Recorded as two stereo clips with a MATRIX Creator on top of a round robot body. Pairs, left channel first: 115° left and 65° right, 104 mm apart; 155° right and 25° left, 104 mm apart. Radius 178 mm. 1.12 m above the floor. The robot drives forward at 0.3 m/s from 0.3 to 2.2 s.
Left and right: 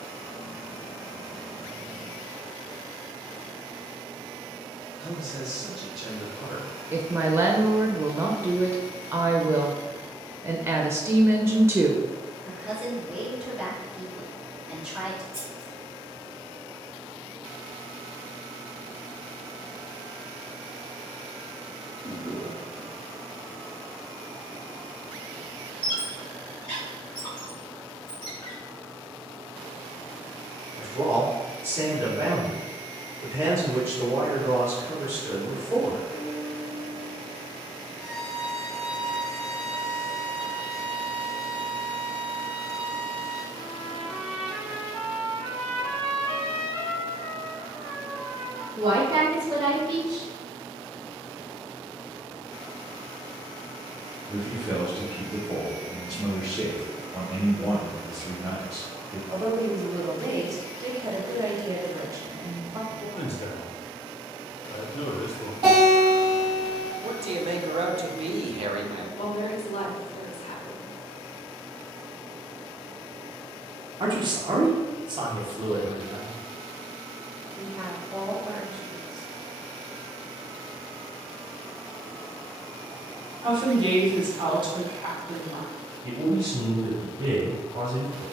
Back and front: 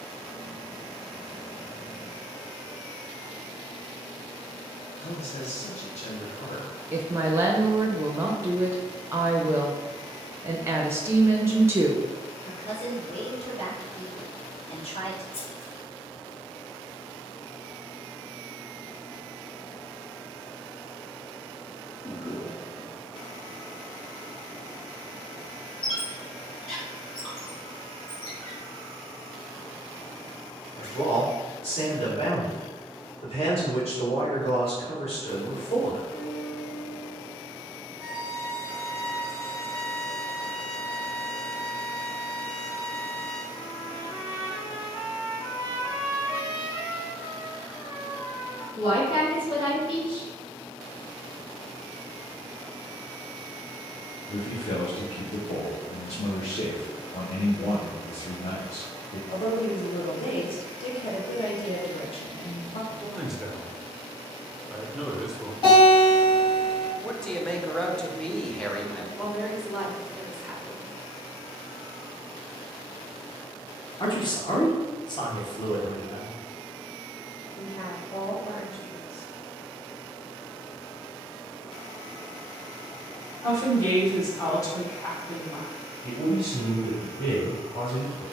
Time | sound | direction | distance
5.0 | a man speaking | 155° right | 0.6 m
6.9 | a woman speaking | 25° right | 0.5 m
12.4 | a woman speaking | 150° right | 1.2 m
15.3 | scissors | 130° right | 1.7 m
22.0 | a drawer | 115° left | 0.7 m
25.8 | a squeak | 160° left | 1.3 m
30.8 | a man speaking | 135° right | 1.4 m
36.1 | a piano | 145° left | 0.8 m
38.0 | a violin | 175° right | 1.4 m
43.5 | a trumpet | 160° left | 0.9 m
48.8 | a woman speaking | 120° right | 1.5 m
54.3 | a man speaking | 155° right | 0.7 m
59.3 | a woman speaking | 125° right | 0.6 m
62.9 | a man speaking | 110° left | 0.8 m
65.6 | a guitar | 115° right | 1.5 m
67.0 | a man speaking | 75° right | 0.6 m
69.2 | a woman speaking | 105° left | 0.6 m
74.0 | a man speaking | 110° right | 0.7 m
77.6 | a woman speaking | 140° right | 0.9 m
83.4 | a woman speaking | 105° right | 1.3 m
86.0 | a man speaking | 130° right | 1.6 m